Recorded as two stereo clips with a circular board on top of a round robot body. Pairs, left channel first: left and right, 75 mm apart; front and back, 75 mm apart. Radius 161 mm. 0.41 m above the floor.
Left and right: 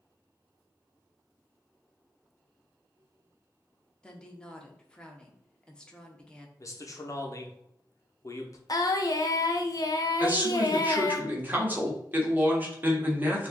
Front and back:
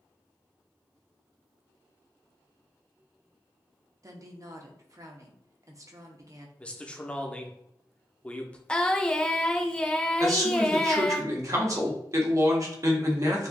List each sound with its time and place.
4.0 s a woman speaking: 165° left, 1.0 m
6.6 s a man speaking: 70° left, 1.0 m
8.7 s singing: 75° left, 0.7 m
10.2 s a man speaking: 150° right, 1.4 m